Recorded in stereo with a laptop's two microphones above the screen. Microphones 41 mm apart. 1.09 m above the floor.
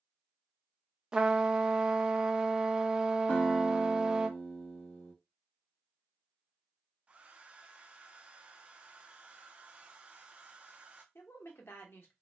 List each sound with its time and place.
1.1 s a trumpet: 20° right (ahead or behind), 0.6 m
3.3 s a guitar: 60° left (ahead or behind), 1.5 m
7.1 s a hair dryer: 30° right (ahead or behind), 0.6 m
11.2 s a woman speaking: 75° left (ahead or behind), 1.0 m